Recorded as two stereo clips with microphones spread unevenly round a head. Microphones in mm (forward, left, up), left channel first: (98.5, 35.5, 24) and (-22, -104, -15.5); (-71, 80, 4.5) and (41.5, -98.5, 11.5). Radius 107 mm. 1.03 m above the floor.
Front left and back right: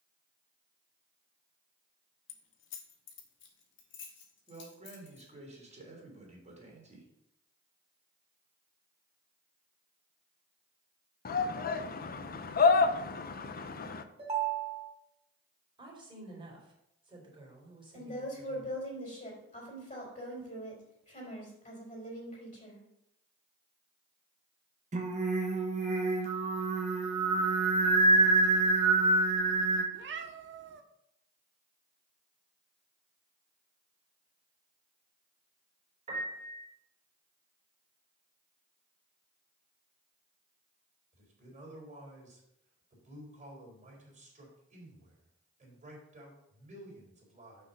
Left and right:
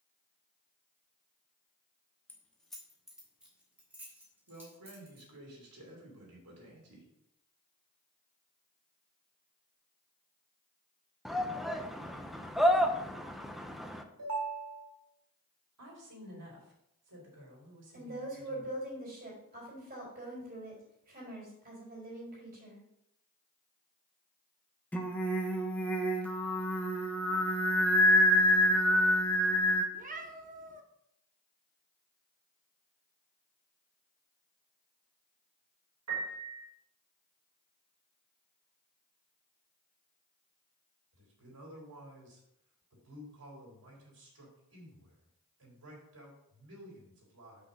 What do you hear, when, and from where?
2.3 s keys jangling: 40° left, 0.8 m; by 5.3 s 20° left, 2.5 m
4.5 s a man speaking: 75° right, 3 m
11.2 s a shout: 35° left, 0.6 m
14.2 s a ringtone: 70° right, 3.5 m
15.8 s a woman speaking: 65° right, 3.5 m
17.9 s a woman speaking: straight ahead, 4 m
24.9 s singing: 155° right, 1.1 m
29.9 s a cat meowing: 105° right, 0.8 m
36.1 s a piano: 80° right, 4 m
41.1 s a man speaking: 80° right, 3.5 m